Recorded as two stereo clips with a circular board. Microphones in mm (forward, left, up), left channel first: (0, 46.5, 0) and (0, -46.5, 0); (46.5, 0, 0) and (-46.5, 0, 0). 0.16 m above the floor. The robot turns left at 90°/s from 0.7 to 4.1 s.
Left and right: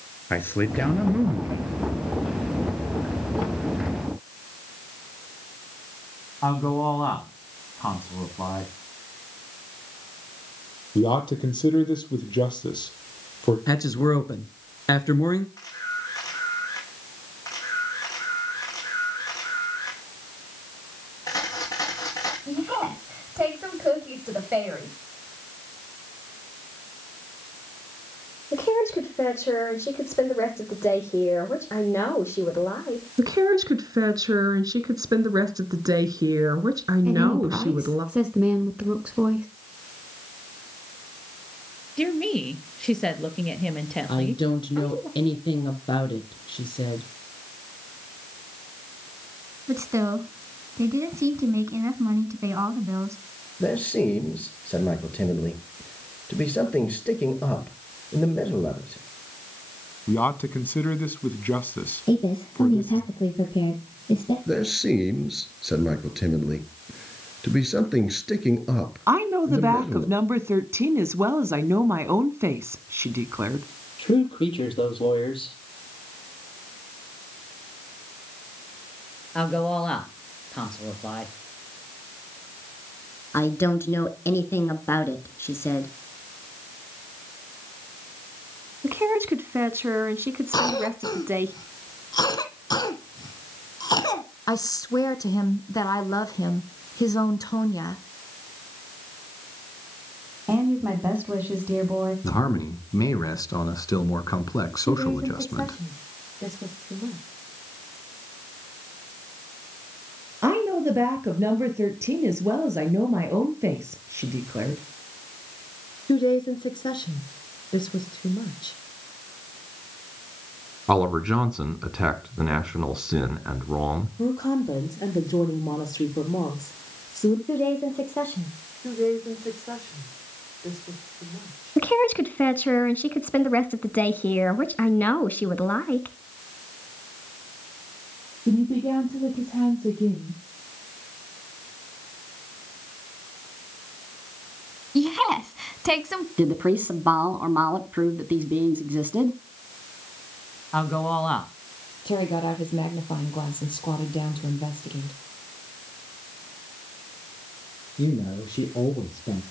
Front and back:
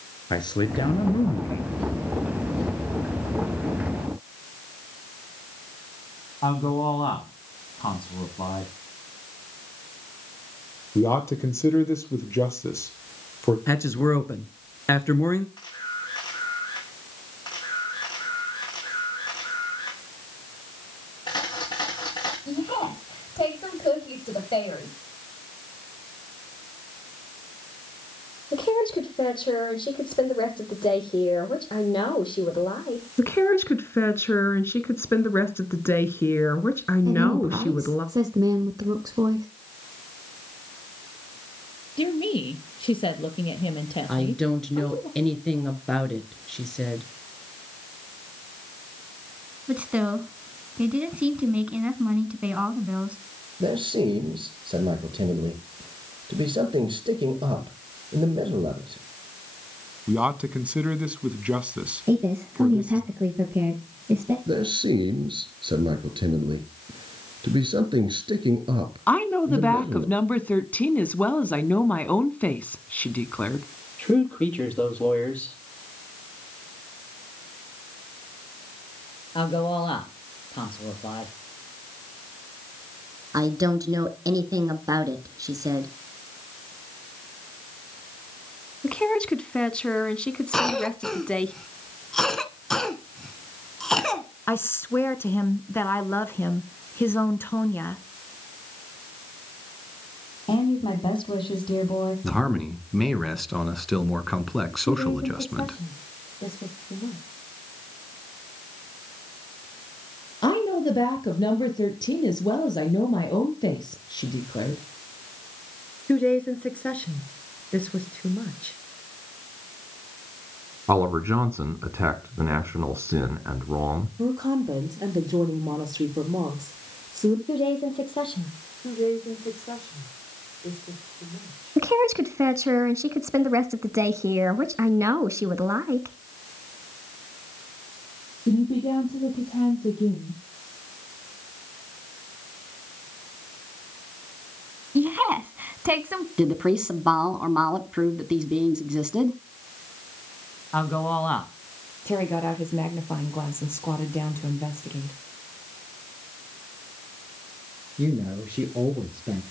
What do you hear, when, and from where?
0.3 s a man speaking: 25° left, 2 m; by 1.9 s 80° right, 2 m
6.4 s a man speaking: 20° left, 9.5 m
10.9 s a man speaking: 60° left, 4 m
13.7 s a man speaking: 55° left, 1.8 m
15.6 s a camera shutter: 35° left, 6.5 m
22.5 s a woman speaking: 15° right, 8.5 m
28.5 s a woman speaking: 30° left, 8 m
33.2 s a woman speaking: 55° right, 1.8 m
37.0 s a woman speaking: 160° right, 1.4 m
42.0 s a woman speaking: 5° left, 3 m
44.1 s a woman speaking: 85° left, 2.5 m
49.7 s a woman speaking: 115° right, 1.5 m
53.6 s a man speaking: 165° left, 3.5 m
60.1 s a man speaking: 125° left, 1.2 m
62.1 s a woman speaking: 115° left, 4.5 m
64.5 s a man speaking: straight behind, 3 m
69.1 s a woman speaking: 60° right, 1.2 m
74.0 s a man speaking: 75° left, 6 m
79.3 s a man speaking: 10° left, 4 m
83.3 s a woman speaking: 145° left, 2.5 m
88.8 s a woman speaking: 65° right, 1.3 m
90.5 s a cough: 85° left, 1.6 m
94.5 s a woman speaking: 60° left, 1.8 m
100.5 s a woman speaking: 20° right, 7 m
102.2 s a man speaking: 90° left, 1.9 m
104.9 s a woman speaking: 5° left, 8 m
110.4 s a woman speaking: 30° right, 4 m
116.1 s a woman speaking: 75° left, 3 m
120.9 s a man speaking: 160° right, 1.5 m
124.2 s a woman speaking: 135° left, 4 m
127.5 s a woman speaking: 25° left, 5 m
128.8 s a woman speaking: straight ahead, 9 m
131.8 s a woman speaking: 150° left, 1.5 m
138.5 s a woman speaking: 20° left, 5.5 m
144.9 s a woman speaking: 175° right, 1.1 m
146.4 s a woman speaking: 115° right, 1.1 m
150.7 s a man speaking: 35° left, 1.3 m
152.1 s a woman speaking: 65° left, 4.5 m
158.0 s a man speaking: 115° left, 2.5 m